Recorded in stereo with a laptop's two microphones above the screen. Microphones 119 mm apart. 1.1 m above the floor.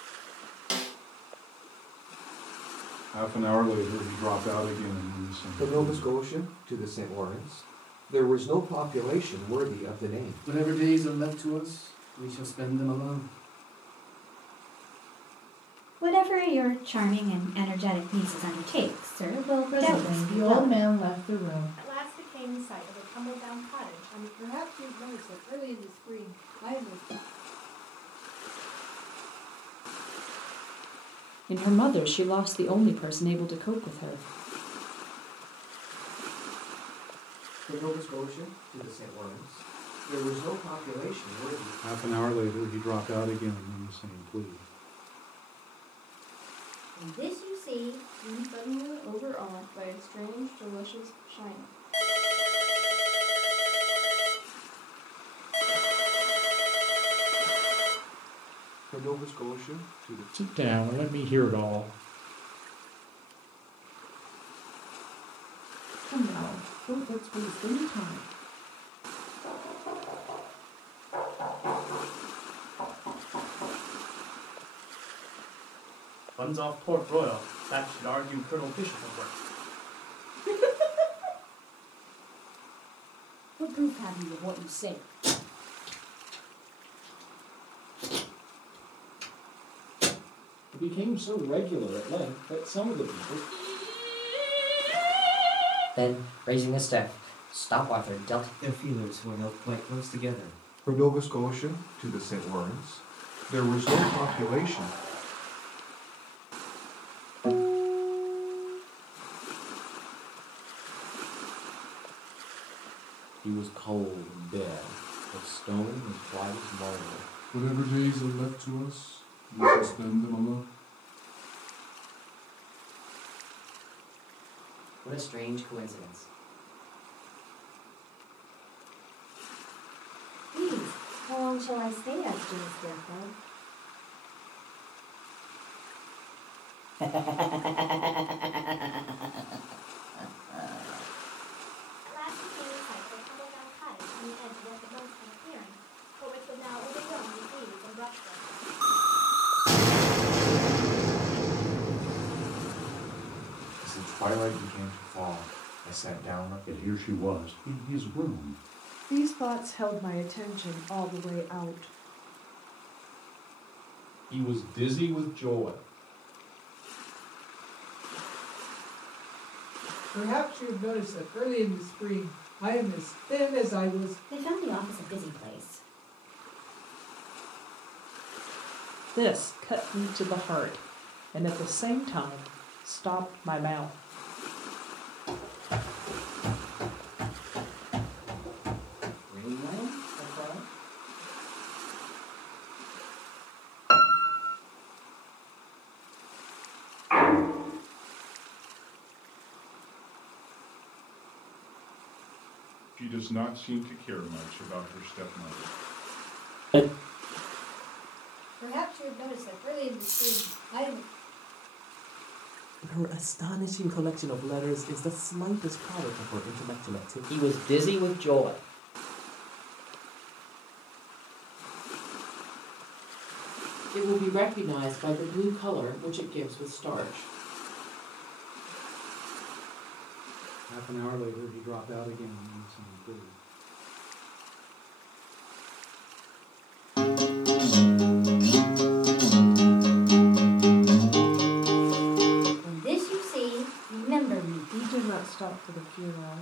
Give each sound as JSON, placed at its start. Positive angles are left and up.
{"t": 0.7, "sound": "a snare drum", "side_deg": -10, "distance_m": 0.5}
{"t": 3.1, "sound": "a man speaking", "side_deg": -40, "distance_m": 1.8}
{"t": 5.6, "sound": "a man speaking", "side_deg": -60, "distance_m": 1.0}
{"t": 10.5, "sound": "a man speaking", "side_deg": -5, "distance_m": 1.7}
{"t": 16.0, "sound": "a woman speaking", "side_deg": -60, "distance_m": 1.2}
{"t": 19.7, "sound": "a woman speaking", "side_deg": 60, "distance_m": 0.6}
{"t": 21.8, "sound": "a woman speaking", "side_deg": -20, "distance_m": 1.9}
{"t": 24.4, "sound": "a woman speaking", "side_deg": -45, "distance_m": 0.8}
{"t": 27.1, "sound": "a guitar", "side_deg": -65, "distance_m": 2.0}
{"t": 31.5, "sound": "a woman speaking", "side_deg": 50, "distance_m": 0.6}
{"t": 37.7, "sound": "a man speaking", "side_deg": -40, "distance_m": 1.3}
{"t": 41.8, "sound": "a man speaking", "side_deg": 10, "distance_m": 0.7}
{"t": 47.0, "sound": "a woman speaking", "side_deg": -25, "distance_m": 1.7}
{"t": 48.5, "sound": "a woman speaking", "side_deg": -25, "distance_m": 0.8}
{"t": 51.9, "sound": "a ringtone", "side_deg": 75, "distance_m": 0.6}
{"t": 58.9, "sound": "a man speaking", "side_deg": 10, "distance_m": 0.6}
{"t": 60.3, "sound": "a man speaking", "side_deg": -75, "distance_m": 0.6}
{"t": 66.1, "sound": "a woman speaking", "side_deg": 40, "distance_m": 0.7}
{"t": 69.4, "sound": "knocking", "side_deg": 70, "distance_m": 0.9}
{"t": 76.4, "sound": "a man speaking", "side_deg": -40, "distance_m": 1.1}
{"t": 80.5, "sound": "a giggle", "side_deg": -20, "distance_m": 0.7}
{"t": 83.6, "sound": "a woman speaking", "side_deg": -30, "distance_m": 0.9}
{"t": 85.2, "sound": "tape being pulled", "side_deg": -65, "distance_m": 1.6}
{"t": 90.7, "sound": "a man speaking", "side_deg": 50, "distance_m": 1.1}
{"t": 93.5, "sound": "singing", "side_deg": -45, "distance_m": 1.5}
{"t": 96.0, "sound": "a man speaking", "side_deg": 40, "distance_m": 1.2}
{"t": 98.6, "sound": "a man speaking", "side_deg": -70, "distance_m": 2.5}
{"t": 100.9, "sound": "a man speaking", "side_deg": 10, "distance_m": 1.0}
{"t": 103.9, "sound": "a gunshot", "side_deg": -45, "distance_m": 0.6}
{"t": 107.4, "sound": "a guitar", "side_deg": -35, "distance_m": 1.8}
{"t": 113.4, "sound": "a man speaking", "side_deg": -50, "distance_m": 0.6}
{"t": 117.5, "sound": "a man speaking", "side_deg": 45, "distance_m": 1.0}
{"t": 119.6, "sound": "a dog barking", "side_deg": -40, "distance_m": 1.2}
{"t": 125.0, "sound": "a man speaking", "side_deg": 10, "distance_m": 1.5}
{"t": 130.5, "sound": "a woman speaking", "side_deg": -70, "distance_m": 1.3}
{"t": 137.0, "sound": "laughter", "side_deg": -15, "distance_m": 0.6}
{"t": 142.1, "sound": "a woman speaking", "side_deg": -25, "distance_m": 1.8}
{"t": 148.8, "sound": "an explosion", "side_deg": -25, "distance_m": 0.8}
{"t": 153.8, "sound": "a man speaking", "side_deg": -50, "distance_m": 1.7}
{"t": 156.7, "sound": "a man speaking", "side_deg": -45, "distance_m": 1.2}
{"t": 159.1, "sound": "a woman speaking", "side_deg": 25, "distance_m": 0.6}
{"t": 164.3, "sound": "a man speaking", "side_deg": -35, "distance_m": 1.5}
{"t": 170.1, "sound": "a woman speaking", "side_deg": 5, "distance_m": 0.9}
{"t": 174.3, "sound": "a woman speaking", "side_deg": -65, "distance_m": 1.9}
{"t": 179.2, "sound": "a woman speaking", "side_deg": -35, "distance_m": 0.5}
{"t": 185.3, "sound": "running footsteps", "side_deg": -45, "distance_m": 1.8}
{"t": 189.3, "sound": "a man speaking", "side_deg": -45, "distance_m": 1.4}
{"t": 193.9, "sound": "a piano", "side_deg": 30, "distance_m": 0.5}
{"t": 197.1, "sound": "a clunk", "side_deg": -5, "distance_m": 2.0}
{"t": 203.0, "sound": "a man speaking", "side_deg": -15, "distance_m": 1.2}
{"t": 206.7, "sound": "hammering", "side_deg": -50, "distance_m": 0.5}
{"t": 208.6, "sound": "a woman speaking", "side_deg": -65, "distance_m": 2.0}
{"t": 210.0, "sound": "a dropped coin", "side_deg": -25, "distance_m": 0.8}
{"t": 212.8, "sound": "a woman speaking", "side_deg": -25, "distance_m": 0.6}
{"t": 217.3, "sound": "a man speaking", "side_deg": 75, "distance_m": 0.6}
{"t": 223.9, "sound": "a woman speaking", "side_deg": -65, "distance_m": 1.4}
{"t": 230.7, "sound": "a man speaking", "side_deg": -75, "distance_m": 0.8}
{"t": 237.0, "sound": "a guitar", "side_deg": 45, "distance_m": 0.6}
{"t": 242.6, "sound": "a woman speaking", "side_deg": 0, "distance_m": 1.9}
{"t": 244.7, "sound": "a woman speaking", "side_deg": 40, "distance_m": 0.7}